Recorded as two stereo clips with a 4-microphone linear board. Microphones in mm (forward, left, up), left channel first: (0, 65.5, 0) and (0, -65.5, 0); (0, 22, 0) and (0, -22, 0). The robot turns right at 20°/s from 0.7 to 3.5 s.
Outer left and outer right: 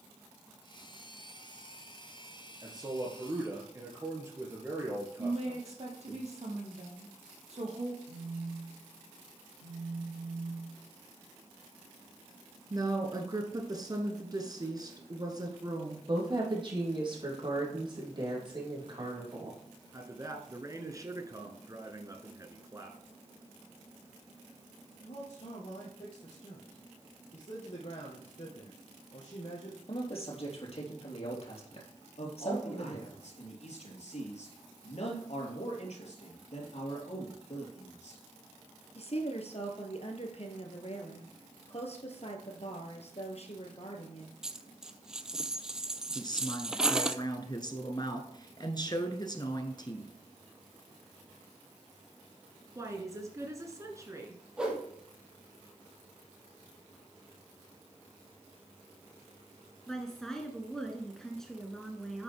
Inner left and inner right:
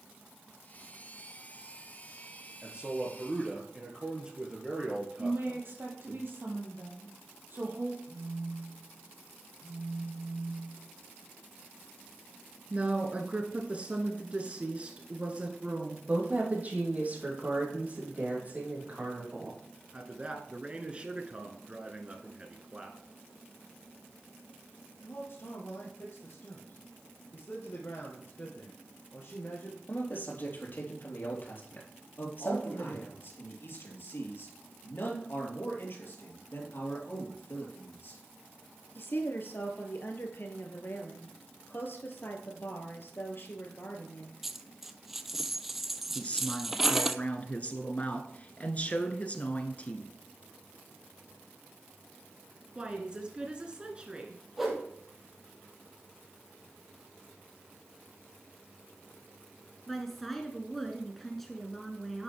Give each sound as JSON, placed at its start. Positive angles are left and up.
{"t": 2.6, "sound": "a man speaking", "side_deg": -35, "distance_m": 2.5}
{"t": 5.2, "sound": "a woman speaking", "side_deg": -55, "distance_m": 3.0}
{"t": 8.1, "sound": "a phone buzzing", "side_deg": -15, "distance_m": 5.0}
{"t": 12.7, "sound": "a woman speaking", "side_deg": -30, "distance_m": 1.5}
{"t": 16.1, "sound": "a woman speaking", "side_deg": -40, "distance_m": 4.0}
{"t": 19.9, "sound": "a man speaking", "side_deg": -25, "distance_m": 1.3}
{"t": 25.0, "sound": "a man speaking", "side_deg": 50, "distance_m": 2.5}
{"t": 29.9, "sound": "a man speaking", "side_deg": 50, "distance_m": 3.5}
{"t": 32.2, "sound": "a man speaking", "side_deg": 60, "distance_m": 3.0}
{"t": 39.0, "sound": "a woman speaking", "side_deg": 55, "distance_m": 1.9}
{"t": 44.4, "sound": "a dropped coin", "side_deg": -5, "distance_m": 0.6}
{"t": 46.1, "sound": "a woman speaking", "side_deg": 35, "distance_m": 1.3}
{"t": 52.8, "sound": "a woman speaking", "side_deg": -25, "distance_m": 1.3}
{"t": 54.6, "sound": "a whoosh", "side_deg": -5, "distance_m": 2.5}
{"t": 59.9, "sound": "a woman speaking", "side_deg": 5, "distance_m": 1.1}